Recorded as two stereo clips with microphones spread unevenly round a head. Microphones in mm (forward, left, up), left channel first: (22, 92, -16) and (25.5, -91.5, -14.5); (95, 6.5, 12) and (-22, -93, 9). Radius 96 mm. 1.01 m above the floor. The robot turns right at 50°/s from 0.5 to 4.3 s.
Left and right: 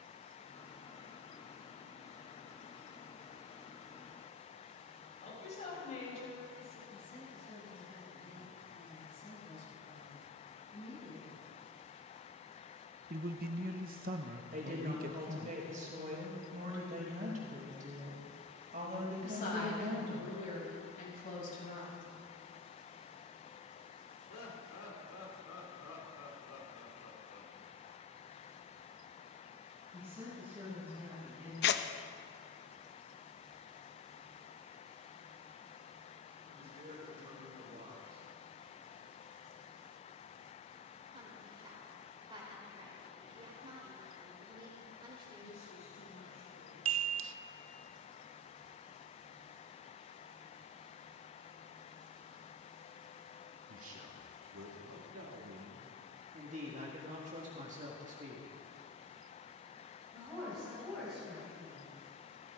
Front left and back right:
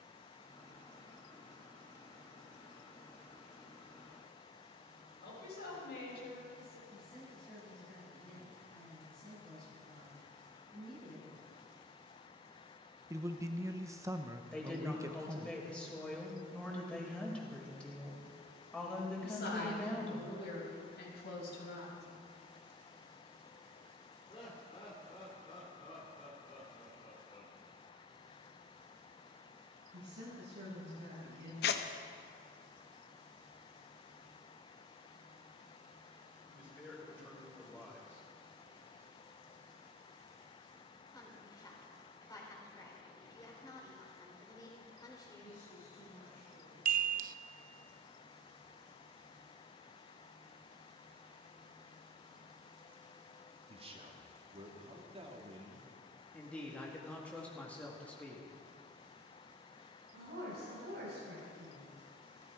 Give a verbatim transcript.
S- The simple surface cut again, and the same goes for coffee. Immediately. It will be nearly summer I when did we not get home. cultivate the soil, nor did I plan to do it, you know. Although the plants did abound here. and closed her eye. The simple surface cut again. Is there fraternal wives? 可能是啊，but I have read that if you act naughty enough, then the lady can punish you. This was too much for me. He shouted, "Where art thou, wind?" Indeed, I could not trust myself to speak. A horse, a horse! cried the king.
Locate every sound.
5.2 s a woman speaking: 45° left, 6.5 m
6.9 s a woman speaking: 125° left, 7.5 m
13.1 s a man speaking: 80° right, 0.9 m
14.5 s a woman speaking: 45° right, 4.5 m
19.2 s a woman speaking: 50° left, 6 m
24.3 s laughter: 105° left, 3.5 m
29.9 s a woman speaking: 170° right, 7 m
31.6 s tearing paper: 65° left, 0.8 m
36.5 s a man speaking: 35° right, 4.5 m
41.1 s a woman speaking: 25° right, 4 m
45.4 s a woman speaking: 105° left, 6 m
46.9 s a chime: 110° right, 0.5 m
53.7 s a man speaking: 90° right, 2.5 m
56.3 s a man speaking: 40° right, 2 m
60.1 s a woman speaking: straight behind, 5 m